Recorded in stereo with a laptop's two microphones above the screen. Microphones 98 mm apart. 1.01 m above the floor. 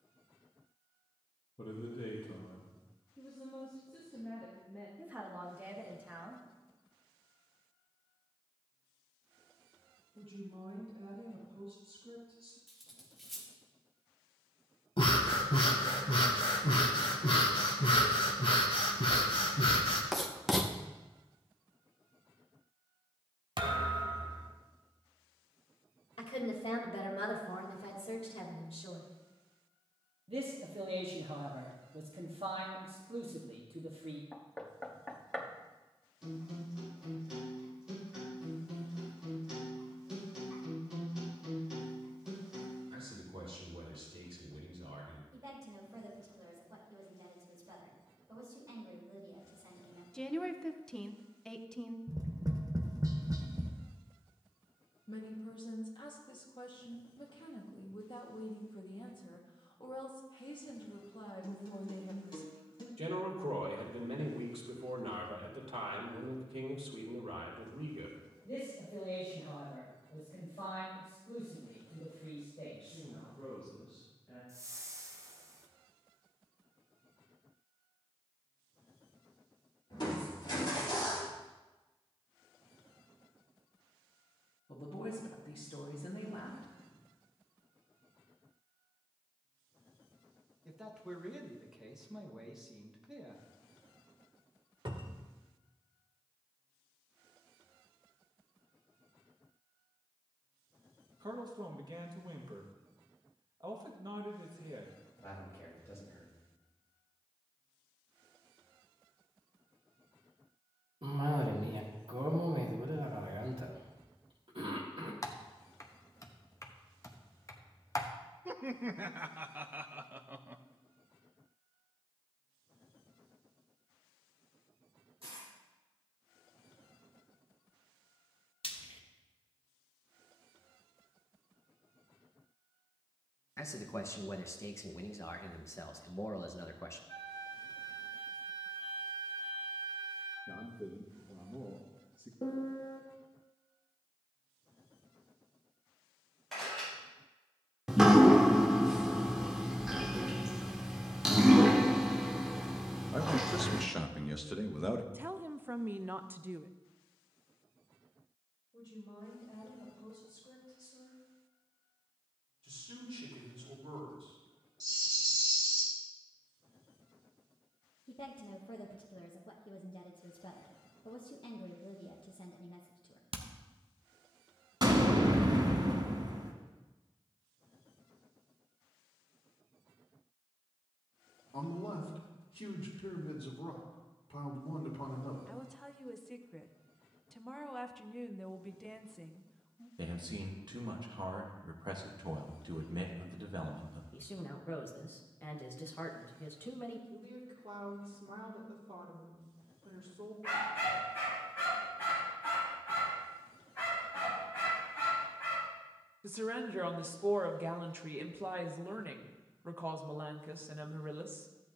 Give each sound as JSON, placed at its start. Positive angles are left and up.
{"t": 1.6, "sound": "a man speaking", "side_deg": 65, "distance_m": 1.2}
{"t": 3.2, "sound": "a woman speaking", "side_deg": 15, "distance_m": 1.8}
{"t": 5.0, "sound": "a woman speaking", "side_deg": -20, "distance_m": 1.1}
{"t": 10.1, "sound": "a woman speaking", "side_deg": -80, "distance_m": 4.5}
{"t": 12.7, "sound": "cutlery clinking", "side_deg": 0, "distance_m": 1.4}
{"t": 15.0, "sound": "breathing", "side_deg": 60, "distance_m": 1.4}
{"t": 20.1, "sound": "writing", "side_deg": 0, "distance_m": 1.0}
{"t": 23.6, "sound": "a thud", "side_deg": -50, "distance_m": 0.9}
{"t": 26.2, "sound": "a woman speaking", "side_deg": 80, "distance_m": 2.5}
{"t": 30.3, "sound": "a man speaking", "side_deg": -75, "distance_m": 1.3}
{"t": 34.3, "sound": "knocking", "side_deg": 5, "distance_m": 1.2}
{"t": 36.2, "sound": "a guitar", "side_deg": -5, "distance_m": 5.0}
{"t": 42.9, "sound": "a man speaking", "side_deg": -70, "distance_m": 4.5}
{"t": 45.3, "sound": "a woman speaking", "side_deg": -35, "distance_m": 3.5}
{"t": 50.1, "sound": "a woman speaking", "side_deg": 5, "distance_m": 0.7}
{"t": 52.1, "sound": "tapping", "side_deg": -35, "distance_m": 0.8}
{"t": 55.1, "sound": "a woman speaking", "side_deg": 50, "distance_m": 1.5}
{"t": 61.4, "sound": "a guitar", "side_deg": 50, "distance_m": 2.0}
{"t": 63.0, "sound": "a man speaking", "side_deg": -85, "distance_m": 2.5}
{"t": 68.4, "sound": "a man speaking", "side_deg": 45, "distance_m": 5.5}
{"t": 72.7, "sound": "a woman speaking", "side_deg": 10, "distance_m": 5.0}
{"t": 74.5, "sound": "a whoosh", "side_deg": -30, "distance_m": 0.6}
{"t": 79.9, "sound": "crushing", "side_deg": 45, "distance_m": 3.0}
{"t": 84.7, "sound": "a woman speaking", "side_deg": 60, "distance_m": 1.5}
{"t": 90.7, "sound": "a man speaking", "side_deg": -5, "distance_m": 1.2}
{"t": 94.8, "sound": "a cupboard door", "side_deg": -55, "distance_m": 0.9}
{"t": 101.2, "sound": "a man speaking", "side_deg": -45, "distance_m": 1.6}
{"t": 105.2, "sound": "a man speaking", "side_deg": 30, "distance_m": 3.0}
{"t": 111.0, "sound": "a cough", "side_deg": -70, "distance_m": 1.8}
{"t": 115.2, "sound": "typing on a keyboard", "side_deg": 35, "distance_m": 0.9}
{"t": 118.5, "sound": "laughter", "side_deg": -20, "distance_m": 0.6}
{"t": 125.2, "sound": "a dropped coin", "side_deg": -65, "distance_m": 5.0}
{"t": 128.6, "sound": "frying", "side_deg": 70, "distance_m": 0.8}
{"t": 133.6, "sound": "a man speaking", "side_deg": 30, "distance_m": 1.0}
{"t": 137.1, "sound": "a flute", "side_deg": 30, "distance_m": 3.5}
{"t": 140.5, "sound": "a man speaking", "side_deg": -10, "distance_m": 1.5}
{"t": 142.4, "sound": "a piano", "side_deg": 45, "distance_m": 1.1}
{"t": 146.5, "sound": "a camera shutter", "side_deg": 5, "distance_m": 5.0}
{"t": 147.9, "sound": "dripping", "side_deg": -5, "distance_m": 0.7}
{"t": 153.1, "sound": "a man speaking", "side_deg": 0, "distance_m": 0.6}
{"t": 155.1, "sound": "a woman speaking", "side_deg": -20, "distance_m": 0.5}
{"t": 158.7, "sound": "a woman speaking", "side_deg": 45, "distance_m": 3.5}
{"t": 162.6, "sound": "a man speaking", "side_deg": -70, "distance_m": 3.5}
{"t": 164.8, "sound": "a rattle", "side_deg": -40, "distance_m": 2.5}
{"t": 168.1, "sound": "a woman speaking", "side_deg": 55, "distance_m": 0.8}
{"t": 173.3, "sound": "hammering", "side_deg": -65, "distance_m": 0.8}
{"t": 174.8, "sound": "an explosion", "side_deg": -45, "distance_m": 1.8}
{"t": 181.5, "sound": "a man speaking", "side_deg": 70, "distance_m": 2.5}
{"t": 185.5, "sound": "a woman speaking", "side_deg": 5, "distance_m": 0.7}
{"t": 190.0, "sound": "a man speaking", "side_deg": -50, "distance_m": 1.1}
{"t": 194.1, "sound": "a woman speaking", "side_deg": 20, "distance_m": 1.0}
{"t": 197.1, "sound": "a woman speaking", "side_deg": -70, "distance_m": 2.5}
{"t": 200.4, "sound": "a dog barking", "side_deg": 20, "distance_m": 5.5}
{"t": 206.2, "sound": "a woman speaking", "side_deg": -20, "distance_m": 0.7}